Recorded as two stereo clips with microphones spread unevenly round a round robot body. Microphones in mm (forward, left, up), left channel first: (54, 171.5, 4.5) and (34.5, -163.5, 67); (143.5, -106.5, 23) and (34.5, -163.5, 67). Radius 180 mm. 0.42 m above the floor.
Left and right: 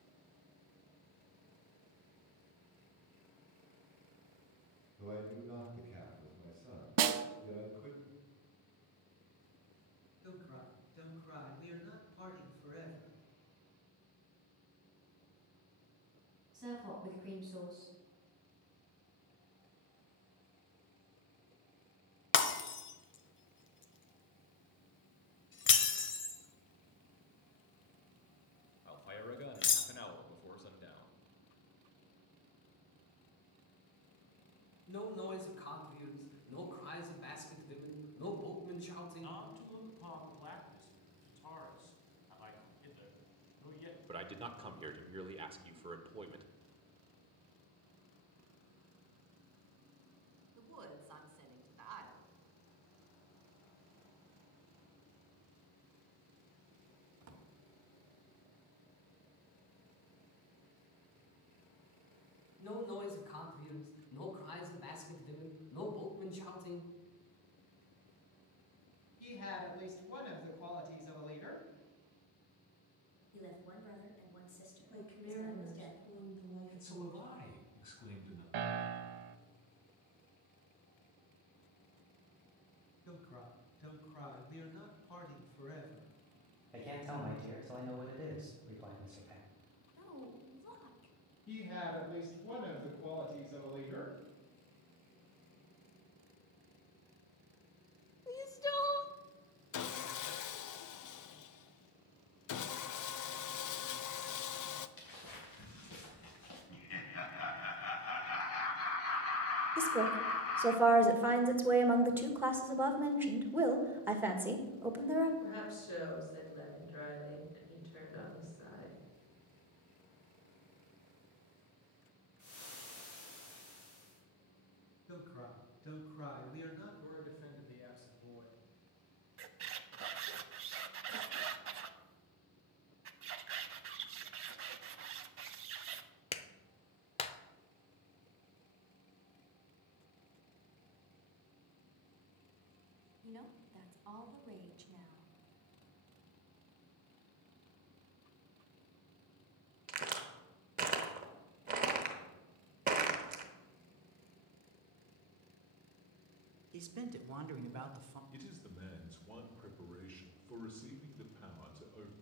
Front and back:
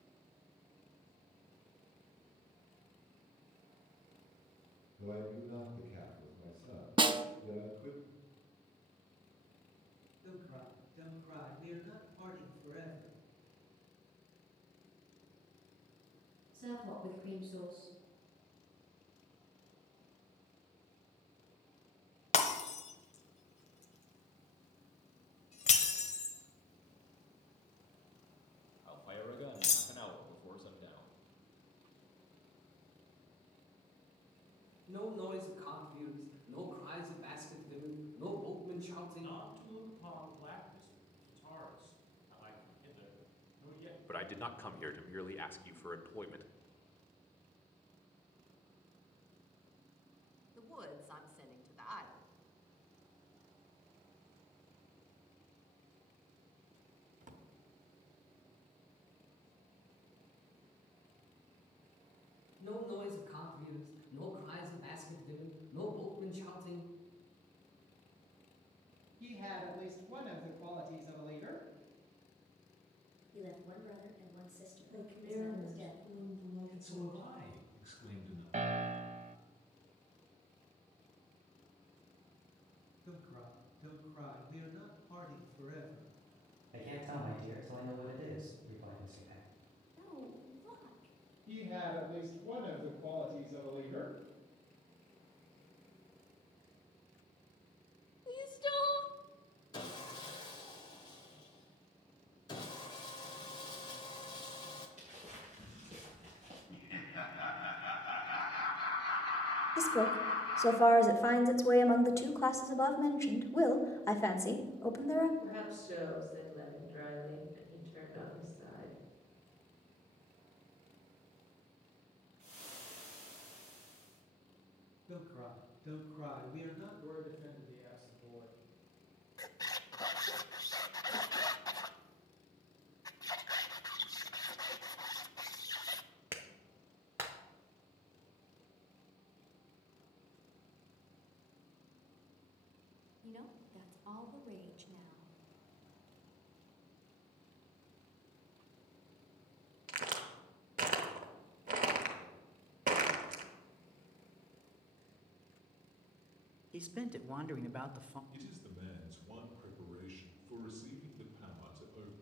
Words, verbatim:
Though I knew not the cat was my son, yet I couldn't. Don't cry, don't cry. We are not parting forever. Serve what with cream sauce? I'll fire a gun in half an hour before sundown. No noise of cart wheels, no cries of basket women, no boatmen shouting. Not to look upon blackness, Taurus, I like hither, nor yet. But I did not come here to merely ask you for employment. The woods I'm sending to the island. No noise of cart wheels, no cries of basket women, no boatmen shouting. He had at least one of the qualities of a leader. He left one brother and one sister. Like his mother was dead. And so have I, exclaimed another. Don't cry, don't cry. We are not parting forever. I can't tell, my dear, till I know what it is, replied Mister Peck. Oh, look. He had at least one of the qualities of a leader. Please don't. This book, so far as it finds its way among the two classes above mentioned, will, I fancy, open the room. Perhaps so, said Lemon dryly, and he turned on his side. Don't cry, don't cry. We are not going to defend the absent boy. You know, that's all the rage now. He spent it wandering about the farm. It is the man's one preparation for receiving the power to open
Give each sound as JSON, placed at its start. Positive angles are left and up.
{"t": 5.0, "sound": "a man speaking", "azimuth_deg": 170, "distance_m": 3.5}
{"t": 7.0, "sound": "a snare drum", "azimuth_deg": -110, "distance_m": 0.6}
{"t": 10.2, "sound": "a man speaking", "azimuth_deg": 145, "distance_m": 4.5}
{"t": 16.5, "sound": "a woman speaking", "azimuth_deg": -175, "distance_m": 3.0}
{"t": 22.3, "sound": "breaking glass", "azimuth_deg": 35, "distance_m": 0.9}
{"t": 28.9, "sound": "a man speaking", "azimuth_deg": 40, "distance_m": 1.5}
{"t": 34.9, "sound": "a man speaking", "azimuth_deg": 130, "distance_m": 2.5}
{"t": 39.2, "sound": "a man speaking", "azimuth_deg": 70, "distance_m": 3.5}
{"t": 44.1, "sound": "a man speaking", "azimuth_deg": -15, "distance_m": 1.3}
{"t": 50.6, "sound": "a woman speaking", "azimuth_deg": -55, "distance_m": 1.9}
{"t": 57.2, "sound": "a drawer", "azimuth_deg": -135, "distance_m": 1.0}
{"t": 62.6, "sound": "a man speaking", "azimuth_deg": 95, "distance_m": 3.5}
{"t": 69.2, "sound": "a woman speaking", "azimuth_deg": 125, "distance_m": 3.5}
{"t": 73.3, "sound": "a woman speaking", "azimuth_deg": 110, "distance_m": 4.0}
{"t": 74.9, "sound": "a woman speaking", "azimuth_deg": 170, "distance_m": 5.5}
{"t": 76.7, "sound": "a man speaking", "azimuth_deg": 95, "distance_m": 5.0}
{"t": 78.5, "sound": "a piano", "azimuth_deg": -125, "distance_m": 0.6}
{"t": 83.0, "sound": "a man speaking", "azimuth_deg": 80, "distance_m": 3.5}
{"t": 86.7, "sound": "a man speaking", "azimuth_deg": 175, "distance_m": 1.9}
{"t": 90.0, "sound": "a woman speaking", "azimuth_deg": 100, "distance_m": 1.8}
{"t": 91.5, "sound": "a woman speaking", "azimuth_deg": 140, "distance_m": 5.0}
{"t": 98.3, "sound": "crying", "azimuth_deg": 15, "distance_m": 0.6}
{"t": 99.7, "sound": "sawing", "azimuth_deg": 70, "distance_m": 0.7}
{"t": 105.0, "sound": "footsteps", "azimuth_deg": 125, "distance_m": 4.0}
{"t": 106.7, "sound": "laughter", "azimuth_deg": 55, "distance_m": 2.0}
{"t": 109.8, "sound": "a woman speaking", "azimuth_deg": 0, "distance_m": 1.8}
{"t": 115.4, "sound": "a woman speaking", "azimuth_deg": 120, "distance_m": 6.0}
{"t": 122.4, "sound": "frying", "azimuth_deg": 135, "distance_m": 6.0}
{"t": 125.1, "sound": "a man speaking", "azimuth_deg": 115, "distance_m": 4.5}
{"t": 127.0, "sound": "a man speaking", "azimuth_deg": 110, "distance_m": 1.5}
{"t": 129.4, "sound": "a squeak", "azimuth_deg": -40, "distance_m": 0.7}
{"t": 136.3, "sound": "a clap", "azimuth_deg": 115, "distance_m": 0.6}
{"t": 143.2, "sound": "a woman speaking", "azimuth_deg": -120, "distance_m": 1.4}
{"t": 149.9, "sound": "a crack", "azimuth_deg": -165, "distance_m": 0.9}
{"t": 156.7, "sound": "a man speaking", "azimuth_deg": -60, "distance_m": 1.2}
{"t": 158.3, "sound": "a man speaking", "azimuth_deg": 160, "distance_m": 1.2}